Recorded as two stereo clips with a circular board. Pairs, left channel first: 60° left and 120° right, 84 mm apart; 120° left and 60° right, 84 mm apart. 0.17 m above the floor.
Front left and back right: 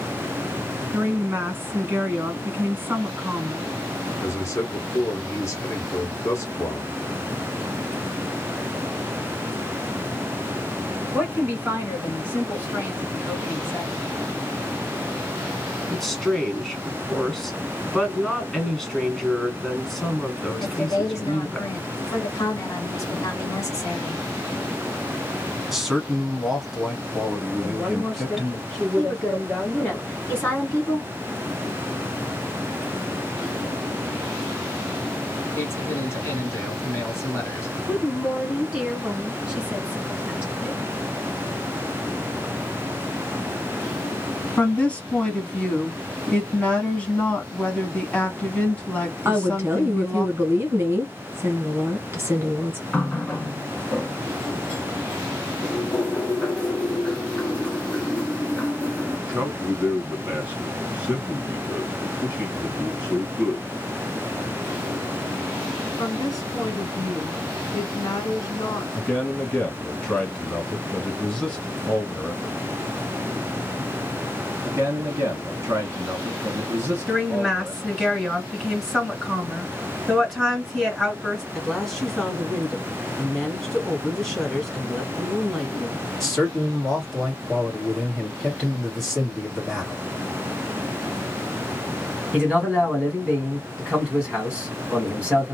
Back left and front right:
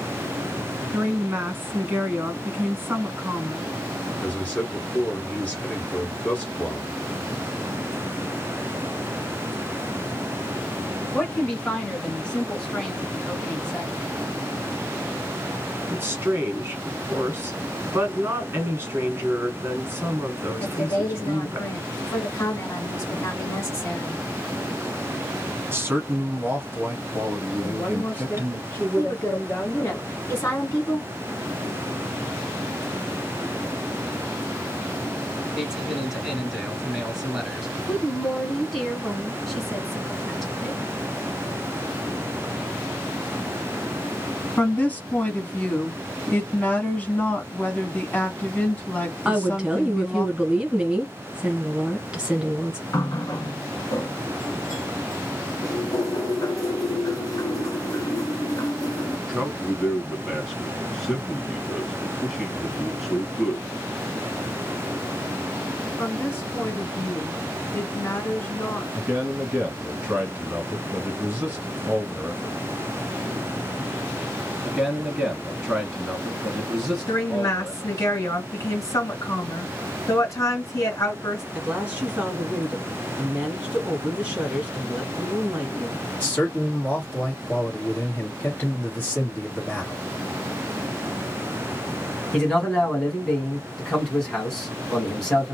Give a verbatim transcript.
During the Mass, Snegiryov became somewhat calmer. As I said before, he is heading for a dust cloud. What can be finer than the simple strength of the opening section? It's strange, of course, but not any stranger than some of those if pieces. If the date is not print, further comment on this would not be necessary. A certain loft-like quality would have been kept in. She would have gone down. You know, the asylum people. Dates have been into Annandale for mails and letters. Good morning, dear one, she said sympathetically. From this point of view, it matters not whether the active intellect is I would tell you if you would believe me, said Millard, descending once. Count me there in the basket, simply because the fishing can be so good. From this point of view, it matters not. Again and again, they tried to melt it, but it resisted all their effort. Again and again, they tried to melt it, but it resisted. During the Mass, Snegiryov became somewhat calmer, though at times he had outbursts. At last she found the window and managed to open the shutters and let the moonlight in. A certain loft-like quality within him kept him in the vicinity of the battle. He did not allow a living being to come to his house, only himself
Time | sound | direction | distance
0.9 | a woman speaking | 90° right | 1.2 m
4.2 | a man speaking | 60° left | 1.5 m
11.1 | a woman speaking | 170° right | 1.9 m
15.9 | a woman speaking | 25° right | 1.4 m
20.6 | a woman speaking | 75° left | 1.6 m
25.7 | a man speaking | 35° right | 1.1 m
27.6 | a woman speaking | 145° left | 1.3 m
29.0 | a woman speaking | 115° left | 1.4 m
35.5 | a man speaking | 20° left | 1.5 m
37.9 | a woman speaking | 155° right | 1.1 m
44.6 | a woman speaking | 95° left | 1.2 m
49.2 | a woman speaking | 130° right | 1.1 m
52.9 | a running tap | 130° left | 1.0 m
59.3 | a man speaking | 140° right | 1.3 m
66.0 | a woman speaking | 65° left | 2.0 m
69.0 | a man speaking | 10° right | 1.7 m
74.7 | a man speaking | 135° right | 1.5 m
77.1 | a woman speaking | 155° left | 1.9 m
81.5 | a woman speaking | 15° right | 1.2 m
86.2 | a man speaking | 140° left | 1.6 m
92.3 | a man speaking | 170° right | 1.5 m